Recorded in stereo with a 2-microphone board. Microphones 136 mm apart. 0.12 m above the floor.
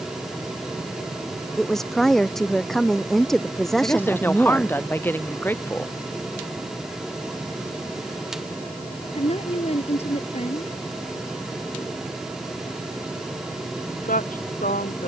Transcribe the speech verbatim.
It was prior to her coming into the possession of there's no more. harm done by getting grateful. I'm not really an intimate friend. That's song.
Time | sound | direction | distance
1.6 | a woman speaking | 5° left (ahead or behind) | ?
3.8 | a woman speaking | 15° left (ahead or behind) | ?
9.2 | a woman speaking | 50° left (ahead or behind) | ?
14.1 | a woman speaking | 80° left | ?